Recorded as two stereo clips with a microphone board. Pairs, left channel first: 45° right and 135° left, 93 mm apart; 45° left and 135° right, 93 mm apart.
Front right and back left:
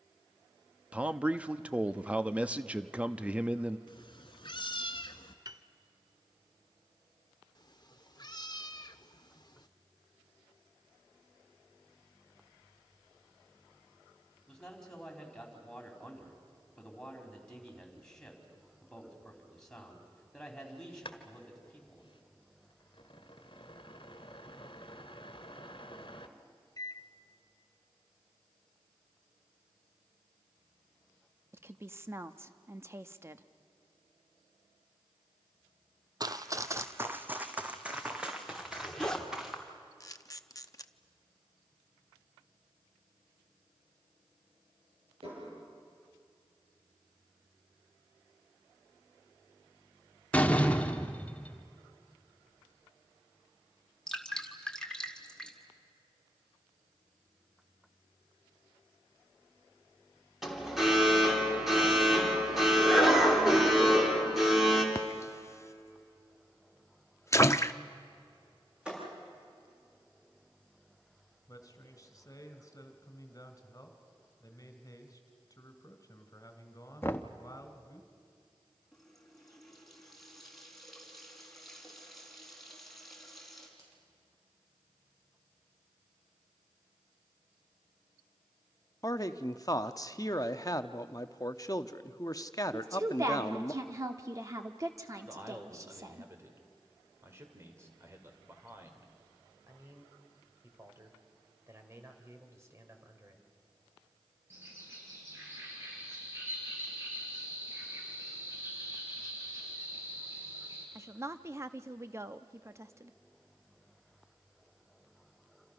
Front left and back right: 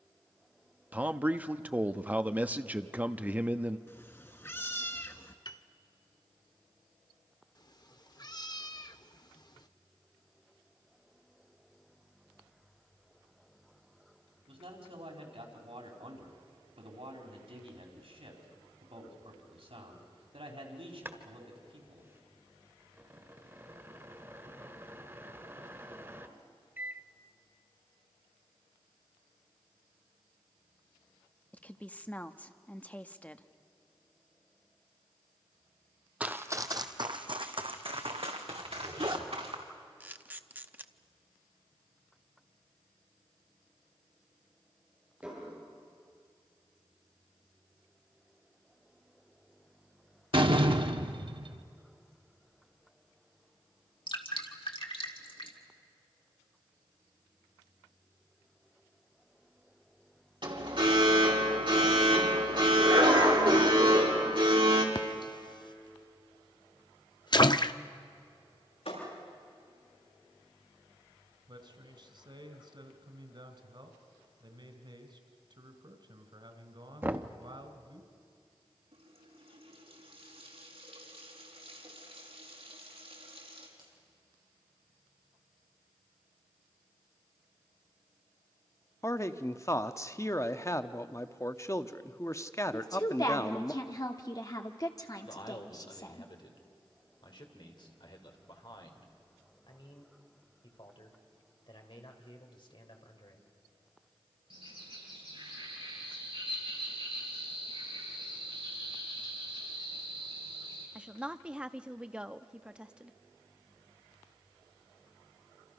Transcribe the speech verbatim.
Tom briefly told of how the message had come to him in the It was not until I had got the water under, for the water in the dinghy had been shipped, the boat was perfectly sound, that I had leisure to look at the people. It could be smelt and tasted. But strange to say, instead of coming down to help, they made haste to reproach him for having gone with a wild goose. Heart-aching thoughts here I had about my poor children, who were scattered up and down among... It's too bad I can't help you to have a good time today, she said. Uninhabited. My shipmates I had left behind. I mean, he faltered, that I may not be able to stand up under it. I shall not be happy till we go, he protested.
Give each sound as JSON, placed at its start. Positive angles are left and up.
{"t": 0.9, "sound": "a man speaking", "azimuth_deg": -175, "distance_m": 0.7}
{"t": 3.9, "sound": "a cat meowing", "azimuth_deg": -20, "distance_m": 1.2}
{"t": 5.5, "sound": "a piano", "azimuth_deg": 90, "distance_m": 0.6}
{"t": 7.5, "sound": "a cat meowing", "azimuth_deg": 0, "distance_m": 0.7}
{"t": 14.5, "sound": "a man speaking", "azimuth_deg": -130, "distance_m": 4.5}
{"t": 21.1, "sound": "boiling", "azimuth_deg": -70, "distance_m": 1.6}
{"t": 26.8, "sound": "a microwave", "azimuth_deg": -75, "distance_m": 0.6}
{"t": 31.5, "sound": "a woman speaking", "azimuth_deg": 105, "distance_m": 0.8}
{"t": 36.2, "sound": "running footsteps", "azimuth_deg": 155, "distance_m": 0.9}
{"t": 38.6, "sound": "a zipper", "azimuth_deg": -130, "distance_m": 2.0}
{"t": 40.0, "sound": "a camera shutter", "azimuth_deg": -75, "distance_m": 0.6}
{"t": 45.2, "sound": "dishes clattering", "azimuth_deg": 145, "distance_m": 8.0}
{"t": 50.3, "sound": "a door slam", "azimuth_deg": -120, "distance_m": 1.2}
{"t": 54.1, "sound": "dripping", "azimuth_deg": 35, "distance_m": 2.0}
{"t": 60.4, "sound": "an alarm", "azimuth_deg": -140, "distance_m": 3.0}
{"t": 65.0, "sound": "a splash", "azimuth_deg": 10, "distance_m": 0.6}
{"t": 68.8, "sound": "a thud", "azimuth_deg": 55, "distance_m": 9.0}
{"t": 71.5, "sound": "a man speaking", "azimuth_deg": -100, "distance_m": 2.5}
{"t": 77.0, "sound": "knocking", "azimuth_deg": -85, "distance_m": 0.9}
{"t": 78.9, "sound": "a running tap", "azimuth_deg": -135, "distance_m": 4.0}
{"t": 83.8, "sound": "a finger snap", "azimuth_deg": -165, "distance_m": 7.0}
{"t": 89.0, "sound": "a man speaking", "azimuth_deg": -5, "distance_m": 0.8}
{"t": 92.7, "sound": "a woman speaking", "azimuth_deg": 85, "distance_m": 1.4}
{"t": 95.2, "sound": "a man speaking", "azimuth_deg": 75, "distance_m": 3.0}
{"t": 99.7, "sound": "a man speaking", "azimuth_deg": 75, "distance_m": 3.0}
{"t": 104.5, "sound": "a bird", "azimuth_deg": -160, "distance_m": 7.5}
{"t": 111.0, "sound": "a woman speaking", "azimuth_deg": 155, "distance_m": 0.7}